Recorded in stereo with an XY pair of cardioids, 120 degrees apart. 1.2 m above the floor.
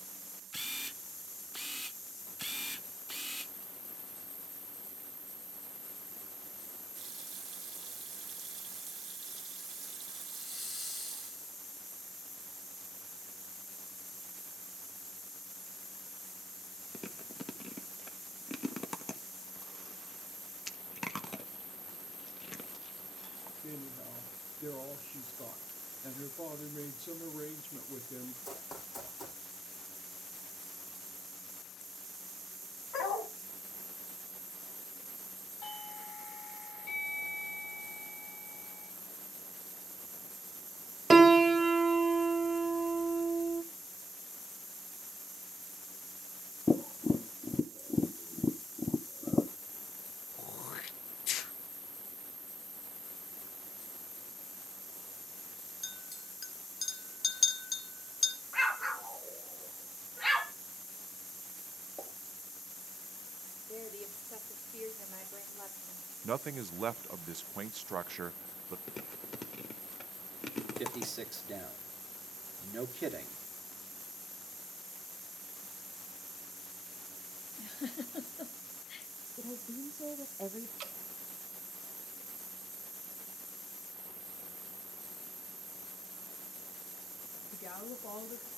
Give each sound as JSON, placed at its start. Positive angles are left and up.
{"t": 0.5, "sound": "a camera shutter", "azimuth_deg": 0, "distance_m": 0.6}
{"t": 7.0, "sound": "a running tap", "azimuth_deg": -50, "distance_m": 1.8}
{"t": 10.3, "sound": "a hiss", "azimuth_deg": 30, "distance_m": 2.5}
{"t": 16.9, "sound": "chewing", "azimuth_deg": 15, "distance_m": 1.6}
{"t": 23.6, "sound": "a woman speaking", "azimuth_deg": 15, "distance_m": 3.0}
{"t": 28.4, "sound": "running footsteps", "azimuth_deg": 30, "distance_m": 4.0}
{"t": 32.9, "sound": "a dog barking", "azimuth_deg": 70, "distance_m": 4.5}
{"t": 35.6, "sound": "a doorbell", "azimuth_deg": 65, "distance_m": 4.5}
{"t": 41.1, "sound": "a piano", "azimuth_deg": -20, "distance_m": 0.6}
{"t": 46.7, "sound": "tapping", "azimuth_deg": 20, "distance_m": 0.5}
{"t": 50.4, "sound": "throat clearing", "azimuth_deg": 70, "distance_m": 0.6}
{"t": 55.8, "sound": "a clink", "azimuth_deg": 25, "distance_m": 1.9}
{"t": 58.5, "sound": "an explosion", "azimuth_deg": 5, "distance_m": 1.2}
{"t": 62.0, "sound": "a pop", "azimuth_deg": 5, "distance_m": 2.5}
{"t": 63.7, "sound": "a woman speaking", "azimuth_deg": 20, "distance_m": 3.5}
{"t": 66.2, "sound": "a man speaking", "azimuth_deg": -40, "distance_m": 0.5}
{"t": 68.9, "sound": "chewing", "azimuth_deg": 25, "distance_m": 2.5}
{"t": 70.8, "sound": "a man speaking", "azimuth_deg": -20, "distance_m": 2.5}
{"t": 77.6, "sound": "a giggle", "azimuth_deg": 35, "distance_m": 1.4}
{"t": 79.4, "sound": "a woman speaking", "azimuth_deg": 5, "distance_m": 1.5}
{"t": 80.8, "sound": "dripping", "azimuth_deg": -50, "distance_m": 2.0}
{"t": 87.5, "sound": "a woman speaking", "azimuth_deg": 65, "distance_m": 2.5}